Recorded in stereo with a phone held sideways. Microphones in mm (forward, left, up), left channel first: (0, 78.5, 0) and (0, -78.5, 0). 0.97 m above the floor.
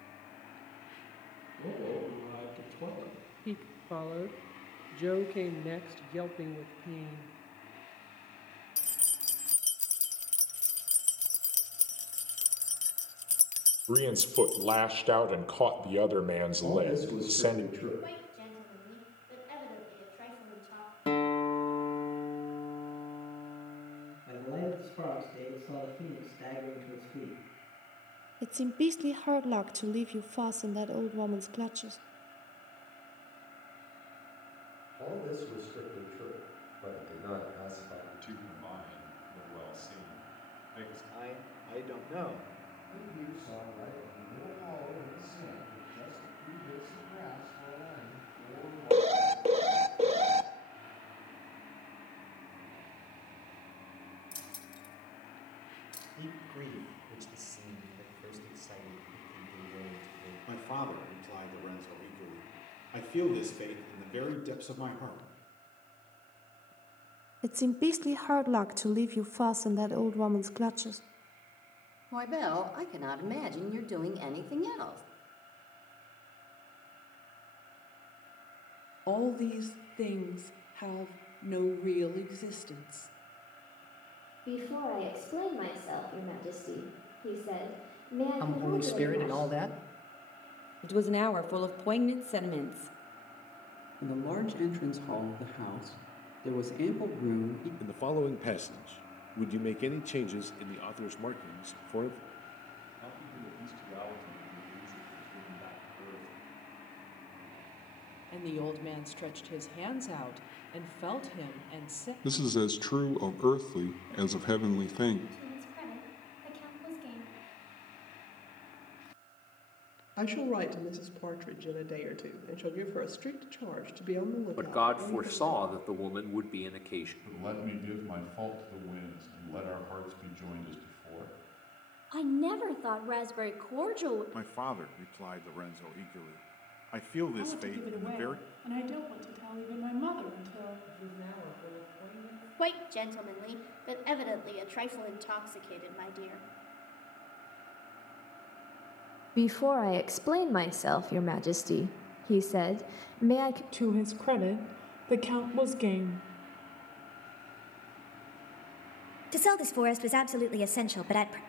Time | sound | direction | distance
1.6 | a man speaking | 85° left | 8.5 m
3.5 | a woman speaking | 5° left (ahead or behind) | 0.9 m
8.8 | keys jangling | 50° left (ahead or behind) | 0.5 m
13.9 | a man speaking | 35° right (ahead or behind) | 1.0 m
16.6 | a man speaking | 85° left | 8 m
18.0 | a woman speaking | 80° left | 5.5 m
21.1 | a guitar | 35° left (ahead or behind) | 0.7 m
24.3 | a man speaking | 85° left | 8.5 m
28.4 | a woman speaking | 50° right (ahead or behind) | 0.6 m
35.0 | a man speaking | 15° right (ahead or behind) | 5.5 m
38.1 | a man speaking | 5° left (ahead or behind) | 6 m
41.1 | a man speaking | 5° right (ahead or behind) | 2.5 m
42.9 | a man speaking | 30° left (ahead or behind) | 6 m
48.9 | an alarm | 45° right (ahead or behind) | 0.7 m
54.3 | keys jangling | 30° left (ahead or behind) | 3 m
56.2 | a man speaking | 20° right (ahead or behind) | 3.5 m
60.5 | a man speaking | 50° left (ahead or behind) | 2.5 m
67.4 | a woman speaking | 15° right (ahead or behind) | 0.6 m
72.1 | a woman speaking | 25° right (ahead or behind) | 1.9 m
79.1 | a woman speaking | 60° left (ahead or behind) | 1.2 m
84.5 | a woman speaking | 45° left (ahead or behind) | 2.5 m
88.4 | a man speaking | 10° left (ahead or behind) | 1.6 m
90.8 | a woman speaking | 45° left (ahead or behind) | 1.2 m
94.0 | a man speaking | 70° left (ahead or behind) | 2.5 m
97.8 | a man speaking | 50° left (ahead or behind) | 0.8 m
103.0 | a man speaking | 25° left (ahead or behind) | 6 m
108.3 | a woman speaking | 35° left (ahead or behind) | 1.3 m
112.2 | a man speaking | 25° left (ahead or behind) | 0.7 m
115.3 | a woman speaking | 5° left (ahead or behind) | 6.5 m
120.2 | a woman speaking | 60° left (ahead or behind) | 1.9 m
124.6 | a man speaking | 15° left (ahead or behind) | 1.2 m
127.2 | a man speaking | 30° right (ahead or behind) | 5.5 m
132.1 | a woman speaking | 35° right (ahead or behind) | 1.2 m
134.3 | a man speaking | 10° left (ahead or behind) | 0.8 m
137.4 | a woman speaking | 45° right (ahead or behind) | 2.5 m
140.9 | a woman speaking | 65° left (ahead or behind) | 3.5 m
142.6 | a woman speaking | 60° left (ahead or behind) | 1.6 m
149.4 | a woman speaking | 20° left (ahead or behind) | 0.6 m
153.7 | a woman speaking | 45° right (ahead or behind) | 0.8 m
159.3 | a woman speaking | 60° left (ahead or behind) | 0.8 m